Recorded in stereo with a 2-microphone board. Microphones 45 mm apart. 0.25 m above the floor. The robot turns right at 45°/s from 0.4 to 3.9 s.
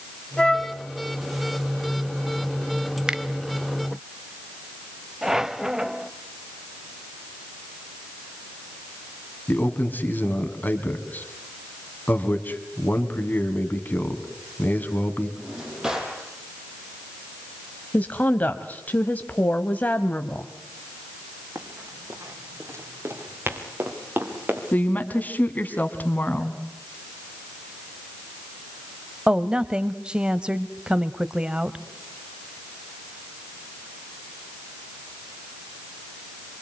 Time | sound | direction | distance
0.4 | a flute | 20° left (ahead or behind) | 1.7 m
3.1 | a finger snap | 20° right (ahead or behind) | 0.8 m
5.2 | a squeak | 10° right (ahead or behind) | 0.8 m
9.5 | a man speaking | 40° left (ahead or behind) | 2.5 m
15.4 | a drawer | 15° right (ahead or behind) | 5 m
17.9 | a woman speaking | 35° left (ahead or behind) | 1.2 m
21.6 | running footsteps | 85° right | 3 m
24.7 | a woman speaking | 35° left (ahead or behind) | 2 m
29.3 | a woman speaking | 20° right (ahead or behind) | 1.0 m